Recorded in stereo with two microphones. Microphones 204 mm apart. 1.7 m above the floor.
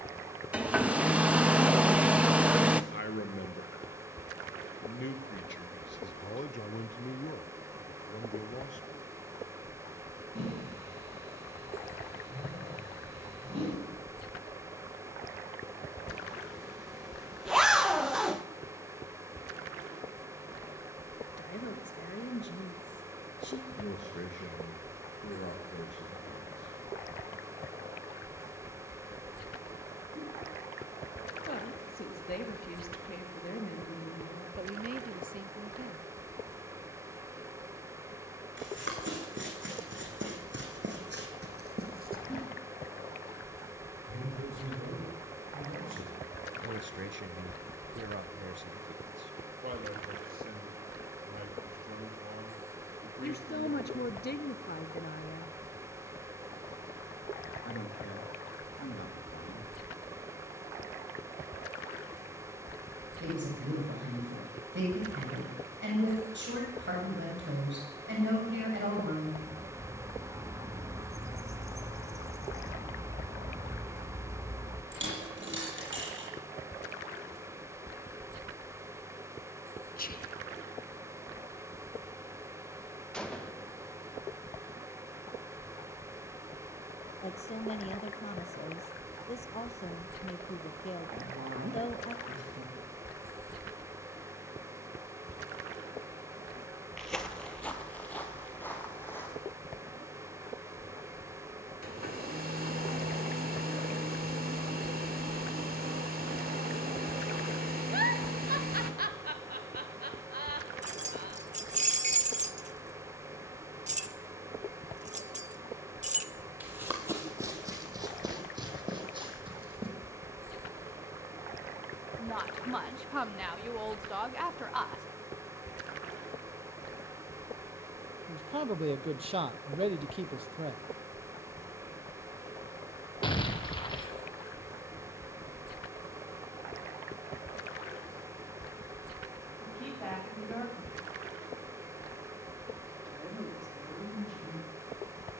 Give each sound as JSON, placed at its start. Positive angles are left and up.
{"t": 0.5, "sound": "a hair dryer", "side_deg": -5, "distance_m": 0.9}
{"t": 2.9, "sound": "a man speaking", "side_deg": 65, "distance_m": 1.6}
{"t": 6.0, "sound": "a man speaking", "side_deg": 40, "distance_m": 0.9}
{"t": 10.3, "sound": "a whoosh", "side_deg": -30, "distance_m": 8.5}
{"t": 16.1, "sound": "a zipper", "side_deg": -5, "distance_m": 1.3}
{"t": 21.4, "sound": "a woman speaking", "side_deg": 65, "distance_m": 2.5}
{"t": 23.7, "sound": "a man speaking", "side_deg": 60, "distance_m": 2.5}
{"t": 30.1, "sound": "a giggle", "side_deg": -75, "distance_m": 7.0}
{"t": 31.4, "sound": "a woman speaking", "side_deg": 50, "distance_m": 2.5}
{"t": 34.6, "sound": "a woman speaking", "side_deg": -45, "distance_m": 0.5}
{"t": 38.6, "sound": "running footsteps", "side_deg": -65, "distance_m": 5.0}
{"t": 42.3, "sound": "a whoosh", "side_deg": 5, "distance_m": 5.0}
{"t": 44.1, "sound": "a man speaking", "side_deg": -80, "distance_m": 7.5}
{"t": 46.6, "sound": "a man speaking", "side_deg": -65, "distance_m": 1.0}
{"t": 49.6, "sound": "a man speaking", "side_deg": -45, "distance_m": 3.5}
{"t": 53.2, "sound": "a woman speaking", "side_deg": 55, "distance_m": 0.9}
{"t": 57.6, "sound": "a man speaking", "side_deg": 85, "distance_m": 3.0}
{"t": 63.2, "sound": "a woman speaking", "side_deg": -65, "distance_m": 9.5}
{"t": 69.4, "sound": "a bird", "side_deg": -15, "distance_m": 2.5}
{"t": 74.9, "sound": "a dropped coin", "side_deg": -70, "distance_m": 9.0}
{"t": 80.0, "sound": "whispering", "side_deg": 45, "distance_m": 0.6}
{"t": 83.1, "sound": "a gunshot", "side_deg": 5, "distance_m": 2.0}
{"t": 87.2, "sound": "a woman speaking", "side_deg": 30, "distance_m": 1.3}
{"t": 91.2, "sound": "a woman speaking", "side_deg": -65, "distance_m": 2.5}
{"t": 97.0, "sound": "footsteps", "side_deg": 0, "distance_m": 1.8}
{"t": 101.8, "sound": "a hair dryer", "side_deg": -45, "distance_m": 2.5}
{"t": 107.9, "sound": "a giggle", "side_deg": -45, "distance_m": 1.3}
{"t": 110.8, "sound": "keys jangling", "side_deg": -35, "distance_m": 1.0}
{"t": 116.6, "sound": "running footsteps", "side_deg": -10, "distance_m": 3.0}
{"t": 122.2, "sound": "a woman speaking", "side_deg": -5, "distance_m": 1.1}
{"t": 128.3, "sound": "a man speaking", "side_deg": -30, "distance_m": 0.8}
{"t": 133.2, "sound": "an explosion", "side_deg": 25, "distance_m": 1.5}
{"t": 139.6, "sound": "a woman speaking", "side_deg": 5, "distance_m": 9.0}
{"t": 143.1, "sound": "a woman speaking", "side_deg": -20, "distance_m": 4.5}